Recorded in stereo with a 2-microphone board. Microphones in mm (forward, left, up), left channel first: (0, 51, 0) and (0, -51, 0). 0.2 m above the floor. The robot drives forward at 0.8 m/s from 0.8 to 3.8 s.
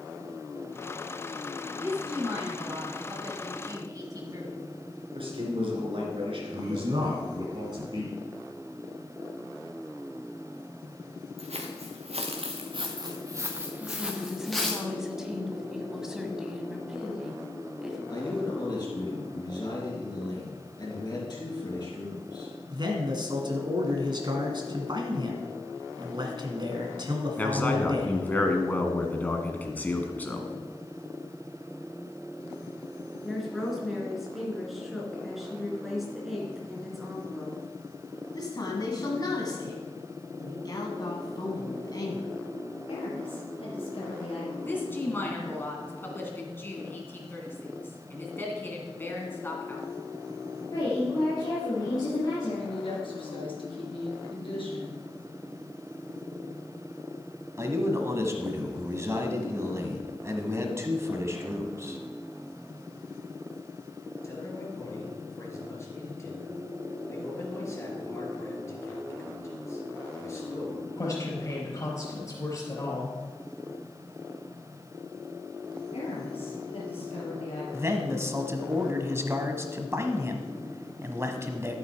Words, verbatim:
Please be mindful of the confused eating through. Her skin was of a light reddish color. It is not what it wants to be. Then the Sultan ordered his guards to bind him and left him there till the following day. Now Zidoc knew very well where the dog had concealed himself. Nurse Rosemary's fingers shook as she replaced the eighth in its envelope. This time they shall not escape. And the Galagoth foamed with anger. Baroness had discovered the item. This G minor boa was published in June eighteen thirty-six and is dedicated to Baron Stockhausen. Pray inquire carefully into the matter. I need exercise to keep me in condition. I knew an honest widow who resided in a lane and who had two furnished rooms. Tell her my pony for his much needed dinner. I opened my sack of marked bread to count the contents. I spoke. Question pained Constance worse than all. Baroness had discovered the item. Then the Sultan ordered his guards to bind him and left him there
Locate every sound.
1.8 s a woman speaking: 25° right (ahead or behind), 1.8 m; by 4.5 s 35° right (ahead or behind), 1.2 m
5.1 s a man speaking: 60° right (ahead or behind), 3.5 m
6.5 s a man speaking: 50° right (ahead or behind), 1.9 m
11.4 s footsteps: 85° right, 2.5 m; by 14.8 s 5° left (ahead or behind), 2.5 m
13.8 s a woman speaking: 5° right (ahead or behind), 1.5 m
18.1 s a man speaking: 45° left (ahead or behind), 4 m
22.7 s a man speaking: 50° right (ahead or behind), 1.9 m
27.4 s a man speaking: 15° left (ahead or behind), 1.5 m
33.2 s a woman speaking: centre (ahead or behind), 3.5 m
38.3 s a woman speaking: 40° left (ahead or behind), 1.6 m
42.9 s a woman speaking: 60° left (ahead or behind), 4 m
44.6 s a woman speaking: 20° left (ahead or behind), 2.5 m
50.7 s a woman speaking: 40° left (ahead or behind), 4.5 m
52.6 s a woman speaking: 60° left (ahead or behind), 4 m
57.6 s a man speaking: 30° right (ahead or behind), 1.4 m
64.2 s a man speaking: 30° left (ahead or behind), 3.5 m
71.0 s a woman speaking: 30° left (ahead or behind), 4.5 m
75.9 s a woman speaking: 65° left (ahead or behind), 3.5 m
77.7 s a man speaking: 25° right (ahead or behind), 1.2 m